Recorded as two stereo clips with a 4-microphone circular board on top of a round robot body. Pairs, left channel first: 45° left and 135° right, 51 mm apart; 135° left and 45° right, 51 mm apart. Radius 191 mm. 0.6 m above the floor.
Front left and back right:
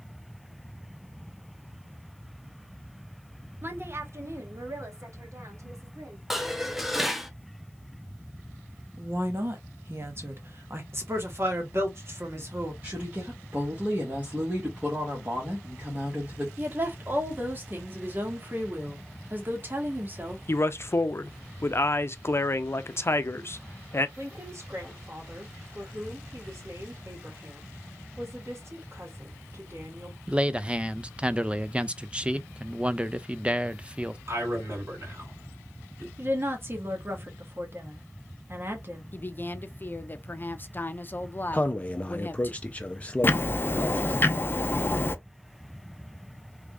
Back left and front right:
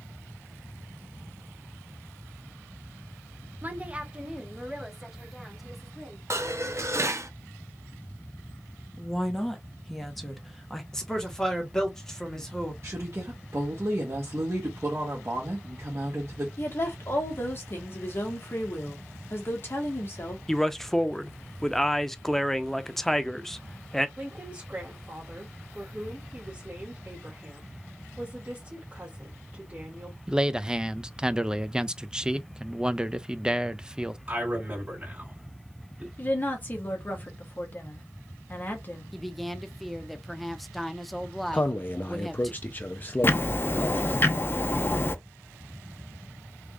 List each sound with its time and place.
3.6 s a woman speaking: 95° right, 1.1 m; by 6.2 s 140° right, 2 m
6.3 s dishes clattering: 50° right, 0.8 m
9.0 s a woman speaking: 135° right, 1.2 m
10.9 s a man speaking: 145° right, 1.6 m
12.8 s a woman speaking: 85° right, 1.4 m
16.6 s a woman speaking: 175° left, 1.4 m
20.5 s a man speaking: 50° left, 0.7 m
24.2 s a woman speaking: 105° right, 1.8 m
30.3 s a man speaking: 100° right, 0.6 m
34.3 s a man speaking: 110° right, 2.5 m
36.2 s a woman speaking: 175° right, 1.4 m
39.1 s a woman speaking: 45° left, 0.8 m
41.5 s a man speaking: 95° left, 0.6 m
43.2 s ticking: 90° left, 0.6 m